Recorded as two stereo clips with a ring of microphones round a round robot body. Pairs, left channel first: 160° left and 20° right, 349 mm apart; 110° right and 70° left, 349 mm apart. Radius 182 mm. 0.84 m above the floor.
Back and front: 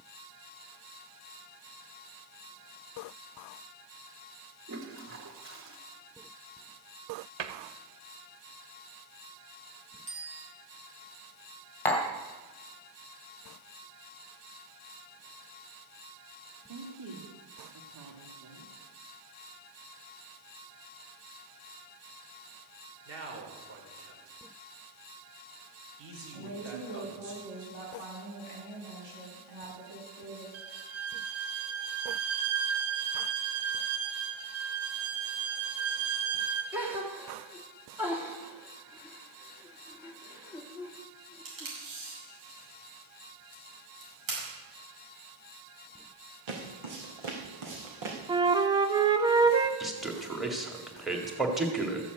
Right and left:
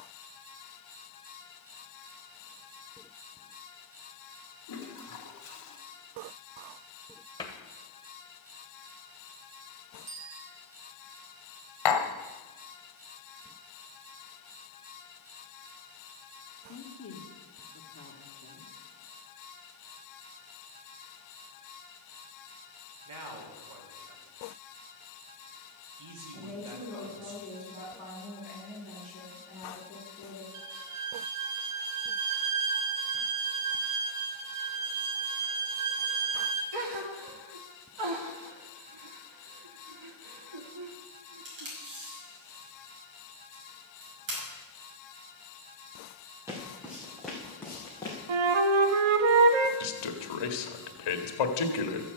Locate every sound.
4.7 s a toilet flushing: 75° right, 2.5 m
7.4 s a cupboard door: 35° right, 1.0 m
10.1 s a bicycle bell: 20° left, 4.5 m
11.8 s tapping: 120° right, 1.9 m
16.7 s a woman speaking: 60° right, 1.9 m
23.1 s a man speaking: 30° left, 3.5 m
26.3 s a woman speaking: 25° right, 7 m
30.5 s a violin: 30° left, 2 m
36.7 s a gasp: 60° left, 2.5 m
41.5 s tape being pulled: 10° left, 5.5 m
46.5 s footsteps: 15° right, 4 m; by 48.2 s 35° right, 4 m
48.3 s a flute: 55° left, 1.0 m
49.8 s a man speaking: 110° right, 2.0 m